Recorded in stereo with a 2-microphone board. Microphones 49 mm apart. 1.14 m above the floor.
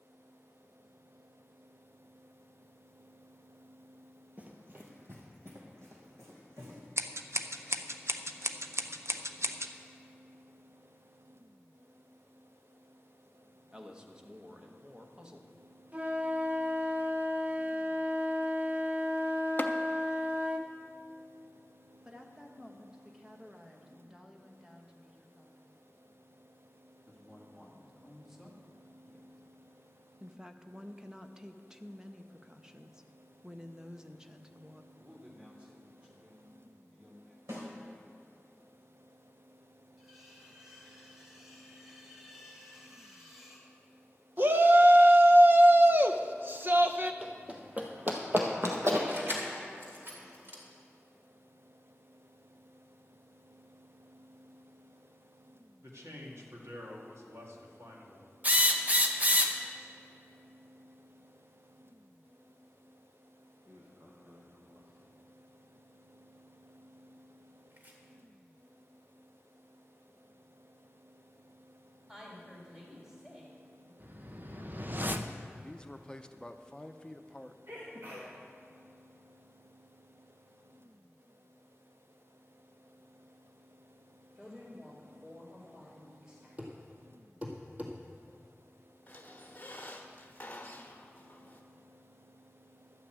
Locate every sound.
4.4 s running footsteps: 35° right (ahead or behind), 1.4 m; by 6.8 s 75° right (ahead or behind), 4.5 m
7.0 s scissors: 70° right (ahead or behind), 0.6 m
13.7 s a man speaking: 20° right (ahead or behind), 1.2 m
15.9 s a flute: 30° right (ahead or behind), 0.9 m
19.6 s tapping: 40° left (ahead or behind), 0.6 m
22.1 s a woman speaking: 15° right (ahead or behind), 1.2 m
27.1 s a man speaking: 5° right (ahead or behind), 1.9 m
30.2 s a woman speaking: 15° right (ahead or behind), 0.5 m
34.9 s a man speaking: 20° right (ahead or behind), 2.5 m
37.5 s a snare drum: 70° right (ahead or behind), 3.5 m
40.0 s cutlery clinking: 5° right (ahead or behind), 2.5 m
44.4 s a shout: 45° right (ahead or behind), 0.7 m
47.2 s running footsteps: 10° right (ahead or behind), 1.8 m; by 49.0 s 60° right (ahead or behind), 2.5 m
49.1 s keys jangling: 55° right (ahead or behind), 2.5 m
55.8 s a man speaking: 75° right (ahead or behind), 1.9 m
58.4 s a drill: 35° right (ahead or behind), 0.9 m
63.6 s a man speaking: 70° right (ahead or behind), 1.5 m
67.7 s chopping: 45° right (ahead or behind), 1.7 m
72.1 s a woman speaking: 10° right (ahead or behind), 3 m
74.0 s a whoosh: 40° right (ahead or behind), 0.5 m
75.6 s a man speaking: 20° left (ahead or behind), 0.6 m
77.7 s a sneeze: 60° right (ahead or behind), 1.9 m
84.3 s a woman speaking: 30° right (ahead or behind), 3 m
86.6 s a thud: 30° right (ahead or behind), 2 m
89.1 s a squeak: 40° left (ahead or behind), 0.9 m